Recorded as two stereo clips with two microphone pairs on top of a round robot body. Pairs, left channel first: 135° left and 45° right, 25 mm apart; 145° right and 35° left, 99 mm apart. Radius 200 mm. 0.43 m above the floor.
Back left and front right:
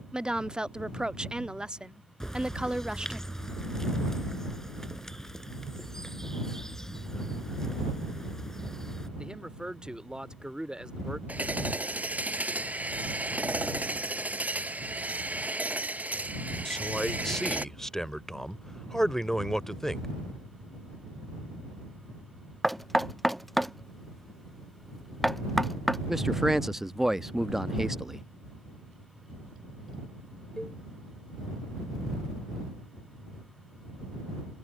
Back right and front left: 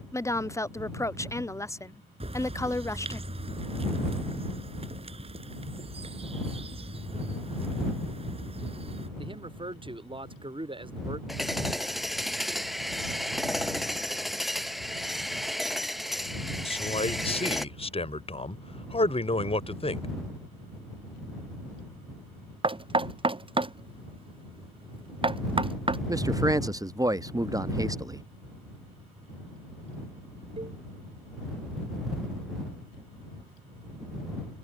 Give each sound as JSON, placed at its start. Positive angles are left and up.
{"t": 0.1, "sound": "a woman speaking", "azimuth_deg": -95}
{"t": 2.2, "sound": "a bird", "azimuth_deg": 60}
{"t": 9.2, "sound": "a man speaking", "azimuth_deg": 5}
{"t": 11.3, "sound": "hammering", "azimuth_deg": -55}
{"t": 16.6, "sound": "a man speaking", "azimuth_deg": -155}
{"t": 22.6, "sound": "knocking", "azimuth_deg": 45}
{"t": 26.1, "sound": "a man speaking", "azimuth_deg": 10}
{"t": 30.6, "sound": "a cowbell", "azimuth_deg": 65}